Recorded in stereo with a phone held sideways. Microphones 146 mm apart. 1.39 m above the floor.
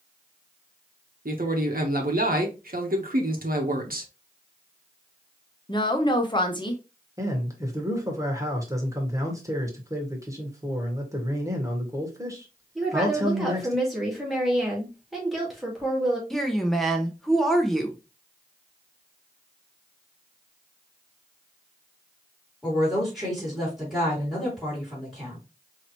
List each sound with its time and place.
1.2 s a man speaking: 80° right, 0.9 m
5.7 s a woman speaking: 30° left (ahead or behind), 1.0 m
7.2 s a man speaking: 20° right (ahead or behind), 1.4 m
12.8 s a woman speaking: centre (ahead or behind), 2.0 m
16.3 s a woman speaking: centre (ahead or behind), 0.9 m
22.6 s a woman speaking: centre (ahead or behind), 2.5 m